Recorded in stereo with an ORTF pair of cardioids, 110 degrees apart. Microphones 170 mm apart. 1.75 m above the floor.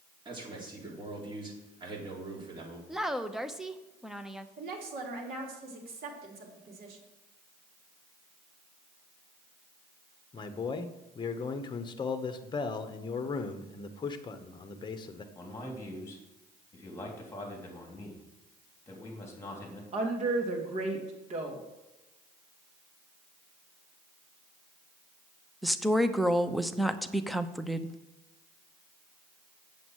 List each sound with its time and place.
0.2 s a man speaking: 30° right, 4 m
2.9 s a woman speaking: 5° right, 0.9 m
4.6 s a woman speaking: 65° right, 3 m
10.3 s a man speaking: 25° left, 1.1 m
15.3 s a man speaking: 15° left, 3.5 m
19.9 s a woman speaking: 40° right, 2.5 m
25.6 s a woman speaking: straight ahead, 0.8 m